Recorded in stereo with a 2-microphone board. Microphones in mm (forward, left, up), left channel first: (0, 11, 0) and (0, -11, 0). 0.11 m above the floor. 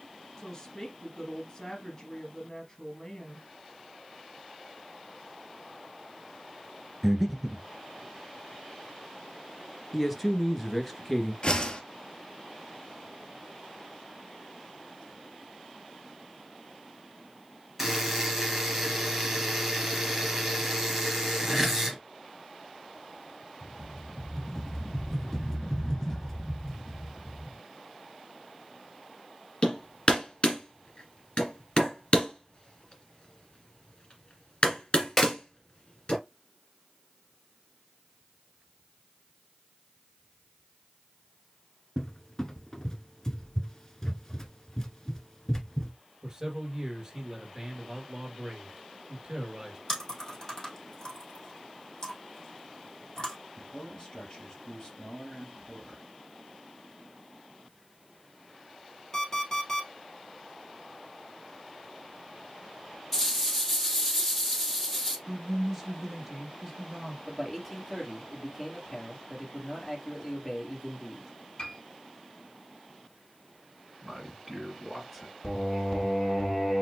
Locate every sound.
0.4 s a woman speaking: 20° left (ahead or behind), 1.7 m
7.0 s breathing: 5° right (ahead or behind), 1.0 m
9.9 s a man speaking: 5° left (ahead or behind), 1.5 m
11.4 s a whoosh: 40° left (ahead or behind), 0.9 m
17.8 s a buzzer: 15° right (ahead or behind), 2.5 m
23.6 s a rattle: 15° left (ahead or behind), 1.9 m
29.6 s hammering: 40° left (ahead or behind), 2.0 m
35.2 s a clap: 5° left (ahead or behind), 2.5 m
42.0 s a cupboard door: 20° left (ahead or behind), 0.9 m
46.2 s a man speaking: 30° right (ahead or behind), 1.7 m
49.9 s chewing: 25° left (ahead or behind), 2.5 m
53.6 s a man speaking: 30° left (ahead or behind), 3 m
59.1 s an alarm clock: 25° left (ahead or behind), 1.6 m
63.1 s a rattle: 10° left (ahead or behind), 2.5 m
65.3 s a woman speaking: 15° right (ahead or behind), 1.8 m
67.3 s a man speaking: 10° left (ahead or behind), 2.5 m
71.6 s a piano: 40° left (ahead or behind), 2.5 m
74.0 s a man speaking: 5° right (ahead or behind), 1.5 m
75.4 s singing: 10° left (ahead or behind), 2.5 m